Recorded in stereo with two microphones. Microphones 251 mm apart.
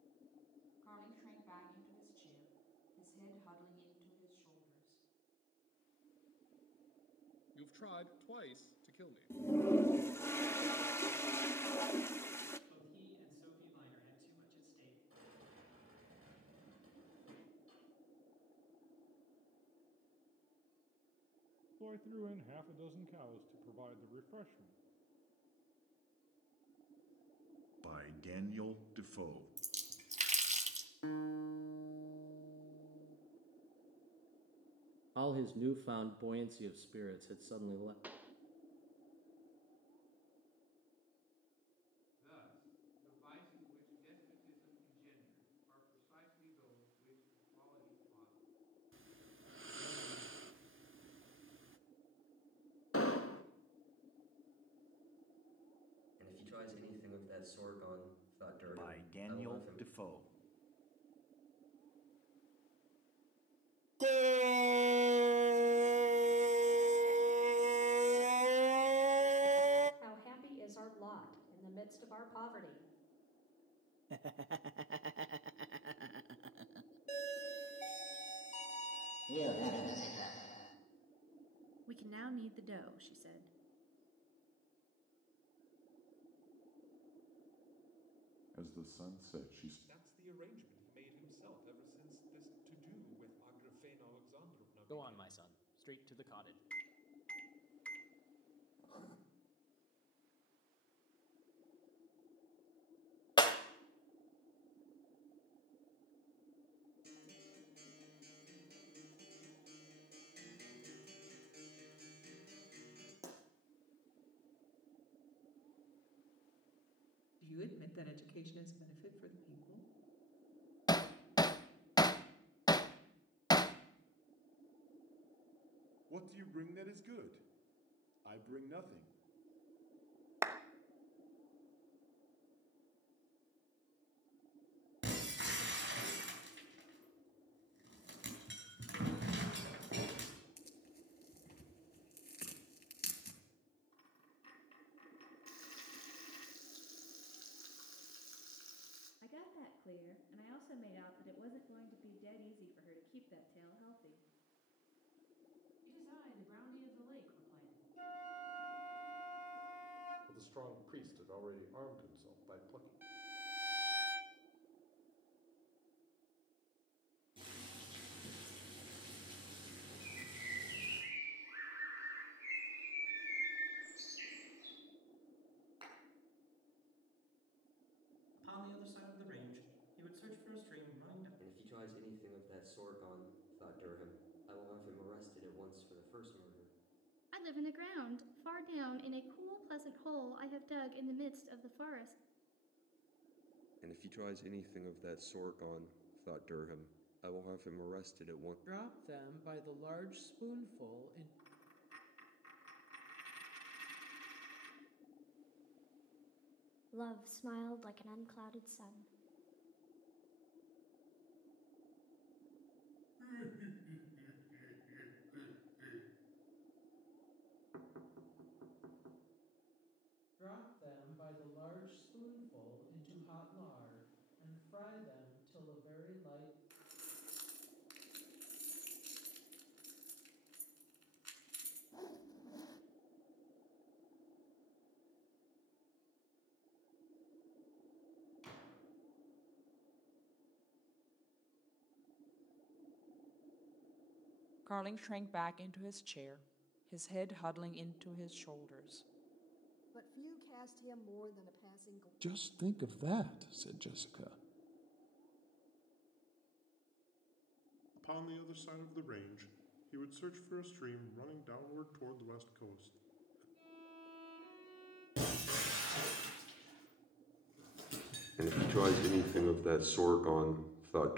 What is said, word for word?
Carling shrank back into his chair, his head huddling into his shoulders. You've tried twice to kill me. Both he and Sophie Miner had too much at stake. So I threw in half a dozen cows to provide the refreshment. By Daniel Defoe. All his newfound buoyancy of spirits had suddenly left. Thus, the vices which despotism engenders are precisely those which equality fosters. And if he tries anything of that sort on, thought Durden, by Daniel Defoe. How happy is our lot in the midst of our poverty. We can now knead the dough, she said. As the sun set, she... That's the arrangement he made himself ever since this to-do with Agrafena Alexandrovna. Go on, my son. Straight to the cottage. Do you admit that education is a benefit for the people? What do you bring that is good? I bring nothing. I got that clear, and I also made out that it wasn't going to be dead easy for her to keep that tail healthy. It is I, the Brownie of the Lake, replied. Well, the strong priest had already armed himself by plucking. Upon the other side of the range, he would search for a stream running down. And if he tries anything of that sort on, thought Durham, I will have him arrested at once for the first murder. I live in the ground, far down in a cool, pleasant hole I have dug in the midst of the forest. And if he tries anything of that sort on, thought Durham, I will have him arrested at once. Drop them by the large spoonful in... Love smiled like an unclouded sun. Drop them by the large spoonful into hot lard and fry them till a very light... Carling shrank back into his chair, his head huddling into his shoulders. But few cast him more than a passing glance. Just think of that, said Jessica. Upon the other side of the range, he would search for a stream running downward toward the west coast. And if he tries anything of that sort on, thought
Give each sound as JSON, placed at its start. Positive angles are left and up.
{"t": 0.8, "sound": "a woman speaking", "side_deg": 5, "distance_m": 9.5}
{"t": 7.5, "sound": "a man speaking", "side_deg": 50, "distance_m": 0.9}
{"t": 9.3, "sound": "a toilet flushing", "side_deg": 10, "distance_m": 0.7}
{"t": 12.7, "sound": "a man speaking", "side_deg": -85, "distance_m": 7.0}
{"t": 15.1, "sound": "a rattle", "side_deg": -60, "distance_m": 9.5}
{"t": 21.8, "sound": "a man speaking", "side_deg": -30, "distance_m": 0.7}
{"t": 27.8, "sound": "a man speaking", "side_deg": -65, "distance_m": 1.2}
{"t": 29.6, "sound": "a splash", "side_deg": -30, "distance_m": 1.5}
{"t": 31.0, "sound": "a guitar", "side_deg": 70, "distance_m": 1.2}
{"t": 35.1, "sound": "a man speaking", "side_deg": -50, "distance_m": 0.7}
{"t": 38.0, "sound": "a pop", "side_deg": -5, "distance_m": 1.1}
{"t": 42.2, "sound": "a man speaking", "side_deg": 5, "distance_m": 9.0}
{"t": 48.9, "sound": "snoring", "side_deg": -55, "distance_m": 0.9}
{"t": 52.9, "sound": "an explosion", "side_deg": 60, "distance_m": 1.1}
{"t": 56.2, "sound": "a man speaking", "side_deg": -60, "distance_m": 5.0}
{"t": 58.8, "sound": "a man speaking", "side_deg": 5, "distance_m": 1.4}
{"t": 64.0, "sound": "a shout", "side_deg": -30, "distance_m": 0.6}
{"t": 70.0, "sound": "a woman speaking", "side_deg": 15, "distance_m": 4.0}
{"t": 74.1, "sound": "laughter", "side_deg": -55, "distance_m": 0.5}
{"t": 77.1, "sound": "a doorbell", "side_deg": 30, "distance_m": 2.5}
{"t": 81.9, "sound": "a woman speaking", "side_deg": -60, "distance_m": 1.2}
{"t": 88.5, "sound": "a man speaking", "side_deg": -10, "distance_m": 1.3}
{"t": 89.9, "sound": "a man speaking", "side_deg": -30, "distance_m": 3.0}
{"t": 94.9, "sound": "a man speaking", "side_deg": 15, "distance_m": 0.9}
{"t": 96.7, "sound": "a microwave", "side_deg": 5, "distance_m": 0.6}
{"t": 98.8, "sound": "writing", "side_deg": 20, "distance_m": 1.7}
{"t": 103.4, "sound": "breaking glass", "side_deg": 20, "distance_m": 1.5}
{"t": 107.0, "sound": "a guitar", "side_deg": -40, "distance_m": 3.5}
{"t": 113.2, "sound": "a pop", "side_deg": -15, "distance_m": 4.5}
{"t": 117.4, "sound": "a woman speaking", "side_deg": 65, "distance_m": 2.5}
{"t": 120.9, "sound": "hammering", "side_deg": 15, "distance_m": 0.6}
{"t": 126.1, "sound": "a man speaking", "side_deg": -45, "distance_m": 1.6}
{"t": 130.4, "sound": "a clap", "side_deg": -10, "distance_m": 0.8}
{"t": 135.0, "sound": "breaking glass", "side_deg": -50, "distance_m": 3.5}
{"t": 140.6, "sound": "tearing paper", "side_deg": 40, "distance_m": 2.5}
{"t": 143.9, "sound": "a dropped coin", "side_deg": 25, "distance_m": 3.0}
{"t": 145.5, "sound": "frying", "side_deg": -55, "distance_m": 2.5}
{"t": 149.2, "sound": "a woman speaking", "side_deg": 50, "distance_m": 1.6}
{"t": 155.8, "sound": "a woman speaking", "side_deg": -15, "distance_m": 9.0}
{"t": 158.0, "sound": "a flute", "side_deg": 30, "distance_m": 2.5}
{"t": 160.3, "sound": "a man speaking", "side_deg": -15, "distance_m": 3.0}
{"t": 163.0, "sound": "a violin", "side_deg": -10, "distance_m": 1.0}
{"t": 167.4, "sound": "boiling", "side_deg": -20, "distance_m": 9.5}
{"t": 170.0, "sound": "a bird", "side_deg": -10, "distance_m": 5.0}
{"t": 175.8, "sound": "a clap", "side_deg": -20, "distance_m": 8.0}
{"t": 178.4, "sound": "a man speaking", "side_deg": -60, "distance_m": 6.0}
{"t": 181.4, "sound": "a man speaking", "side_deg": -20, "distance_m": 3.5}
{"t": 187.3, "sound": "a woman speaking", "side_deg": -60, "distance_m": 1.4}
{"t": 193.8, "sound": "a man speaking", "side_deg": -40, "distance_m": 0.7}
{"t": 198.7, "sound": "a woman speaking", "side_deg": -40, "distance_m": 1.3}
{"t": 201.4, "sound": "a dropped coin", "side_deg": 65, "distance_m": 2.5}
{"t": 206.9, "sound": "a woman speaking", "side_deg": 5, "distance_m": 1.4}
{"t": 213.2, "sound": "laughter", "side_deg": -55, "distance_m": 8.0}
{"t": 217.7, "sound": "knocking", "side_deg": -80, "distance_m": 2.0}
{"t": 220.4, "sound": "a woman speaking", "side_deg": 20, "distance_m": 5.0}
{"t": 226.7, "sound": "keys jangling", "side_deg": -80, "distance_m": 2.0}
{"t": 231.9, "sound": "a whoosh", "side_deg": 15, "distance_m": 0.7}
{"t": 238.4, "sound": "a gunshot", "side_deg": 0, "distance_m": 6.5}
{"t": 244.7, "sound": "a woman speaking", "side_deg": 0, "distance_m": 0.6}
{"t": 249.9, "sound": "a woman speaking", "side_deg": 15, "distance_m": 1.4}
{"t": 252.2, "sound": "a man speaking", "side_deg": -20, "distance_m": 0.7}
{"t": 258.0, "sound": "a man speaking", "side_deg": 55, "distance_m": 1.6}
{"t": 263.6, "sound": "a violin", "side_deg": -25, "distance_m": 7.0}
{"t": 265.2, "sound": "breaking glass", "side_deg": -55, "distance_m": 8.5}
{"t": 268.4, "sound": "a man speaking", "side_deg": -5, "distance_m": 2.0}